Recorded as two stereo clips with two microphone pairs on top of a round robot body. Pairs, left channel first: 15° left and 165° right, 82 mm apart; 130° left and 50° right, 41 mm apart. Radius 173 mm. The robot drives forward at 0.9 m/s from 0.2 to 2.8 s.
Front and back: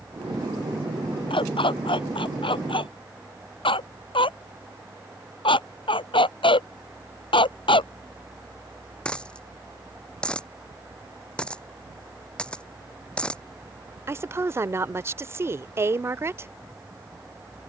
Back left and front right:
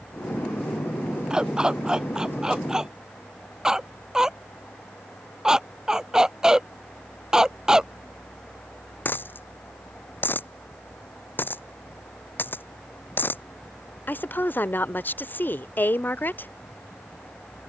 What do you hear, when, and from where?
1.3 s a dog barking: 20° left; by 7.9 s 25° left
9.1 s a dropped coin: 95° left
14.1 s a woman speaking: 145° left